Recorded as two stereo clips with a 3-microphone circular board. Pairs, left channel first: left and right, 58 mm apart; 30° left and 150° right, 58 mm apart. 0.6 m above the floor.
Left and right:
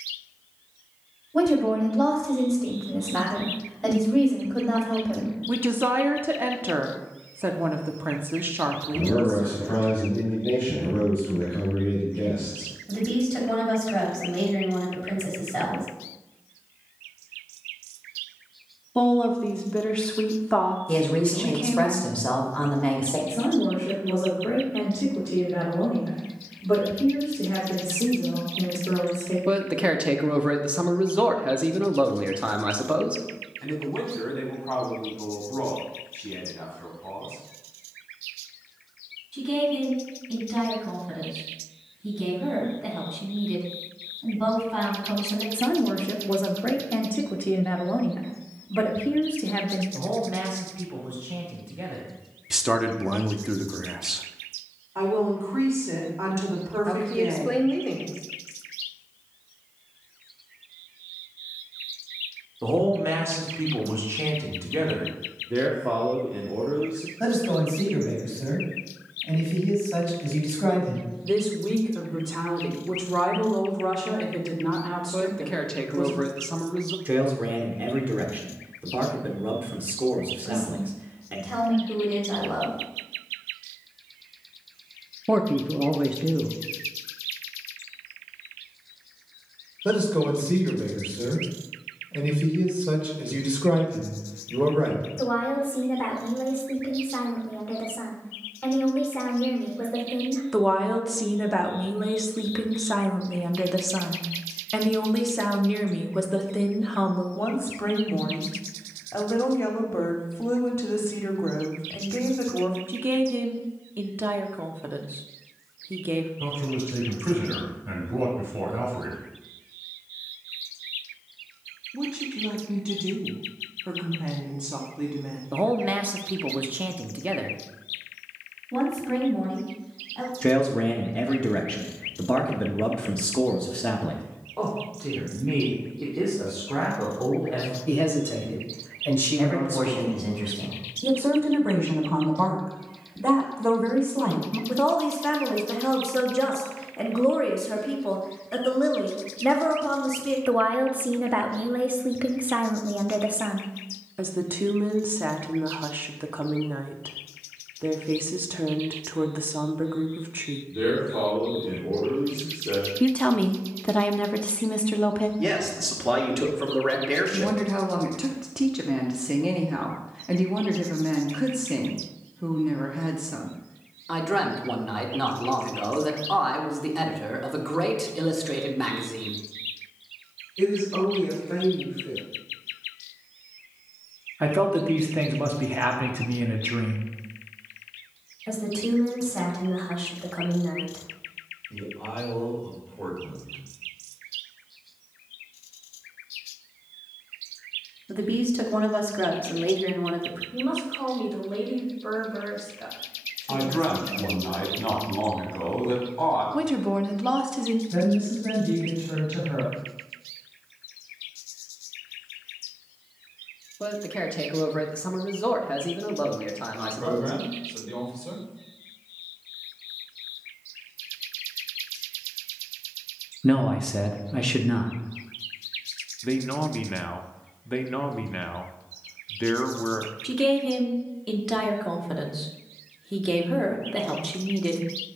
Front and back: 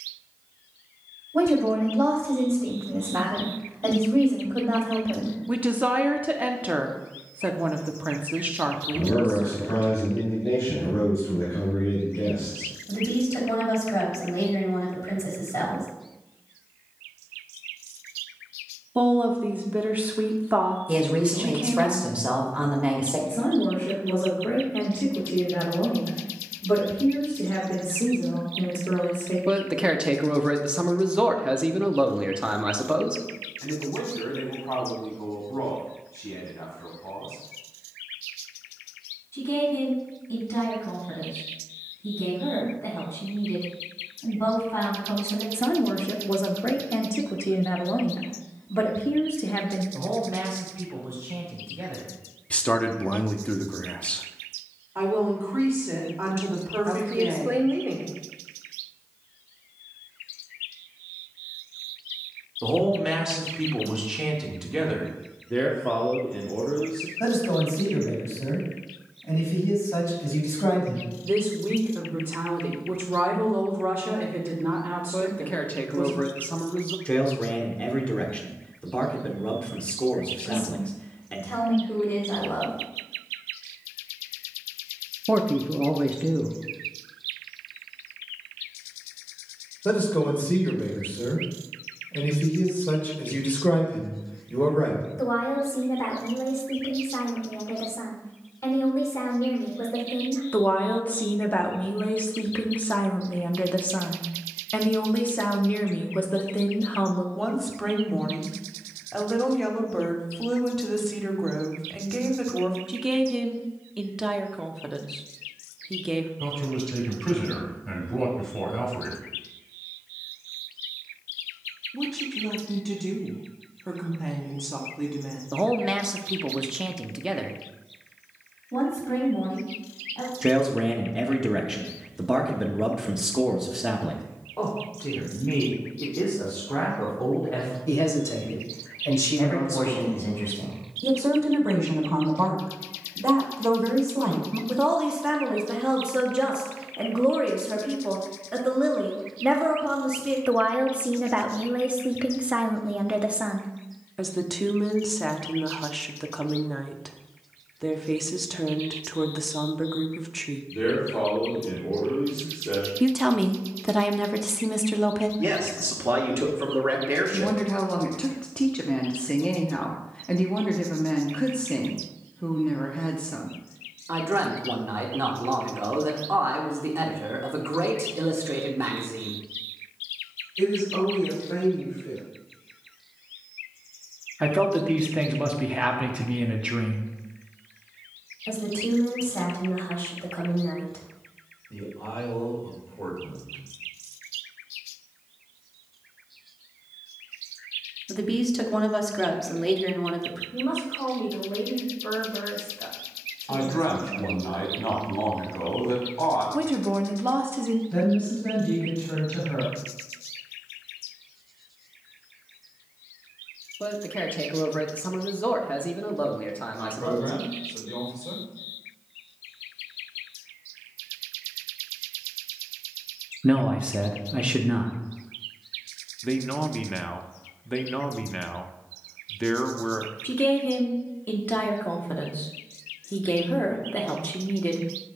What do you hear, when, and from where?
1.3 s a woman speaking: straight behind, 2.0 m
5.5 s a woman speaking: 110° right, 0.7 m
8.9 s a man speaking: 25° left, 3 m
12.9 s a woman speaking: 15° left, 3.5 m
18.9 s a woman speaking: 155° left, 1.0 m
20.9 s a woman speaking: 150° left, 1.4 m
23.3 s a woman speaking: 40° left, 1.4 m
29.5 s a man speaking: 115° right, 0.6 m
33.6 s a man speaking: 30° left, 3.5 m
39.3 s a woman speaking: 5° right, 4 m
45.5 s a woman speaking: 45° left, 1.0 m
49.9 s a man speaking: 140° right, 2.0 m
52.5 s a man speaking: 15° right, 0.6 m
55.0 s a woman speaking: 115° right, 2 m
56.9 s a woman speaking: 165° left, 1.3 m
62.6 s a man speaking: 75° right, 1.6 m
65.5 s a man speaking: 30° right, 0.9 m
67.2 s a man speaking: 15° left, 3.5 m
71.2 s a woman speaking: 175° left, 1.5 m
75.1 s a man speaking: 25° left, 0.8 m
77.0 s a man speaking: 35° right, 1.3 m
80.5 s a woman speaking: 15° right, 2.5 m
85.3 s a man speaking: 135° right, 0.6 m
89.8 s a man speaking: 25° right, 1.6 m
95.2 s a woman speaking: 35° left, 1.9 m
100.5 s a woman speaking: 5° left, 0.9 m
107.3 s a woman speaking: 115° left, 1.1 m
112.9 s a woman speaking: 75° right, 0.7 m
116.4 s a man speaking: 50° right, 2 m
121.9 s a woman speaking: 50° right, 0.9 m
125.5 s a man speaking: 85° right, 0.6 m
128.7 s a woman speaking: 5° left, 3 m
130.4 s a man speaking: 140° left, 0.7 m
134.6 s a man speaking: straight ahead, 1.7 m
137.9 s a man speaking: 35° left, 2.5 m
139.4 s a man speaking: 10° right, 3.5 m
141.0 s a woman speaking: 130° right, 1.9 m
144.7 s a woman speaking: 155° left, 1.1 m
150.5 s a woman speaking: 110° right, 0.6 m
154.2 s a woman speaking: 60° right, 0.7 m
160.7 s a man speaking: 30° right, 1.7 m
163.0 s a woman speaking: 125° left, 0.6 m
165.4 s a man speaking: 175° right, 1.3 m
167.3 s a woman speaking: 20° right, 0.7 m
174.1 s a man speaking: straight behind, 1.0 m
180.6 s a woman speaking: 25° left, 3 m
184.4 s a man speaking: 100° right, 1.0 m
188.5 s a woman speaking: 10° right, 2 m
191.7 s a man speaking: 10° left, 2 m
198.1 s a woman speaking: 60° right, 0.9 m
200.5 s a woman speaking: straight ahead, 2.5 m
203.5 s a man speaking: 35° left, 3 m
206.5 s a woman speaking: 170° right, 0.8 m
207.9 s a woman speaking: 30° right, 2.5 m
213.8 s a man speaking: 50° left, 0.8 m
216.8 s a man speaking: 10° left, 2 m
223.4 s a man speaking: 160° left, 0.6 m
226.2 s a man speaking: 85° left, 0.6 m
230.2 s a woman speaking: straight ahead, 1.0 m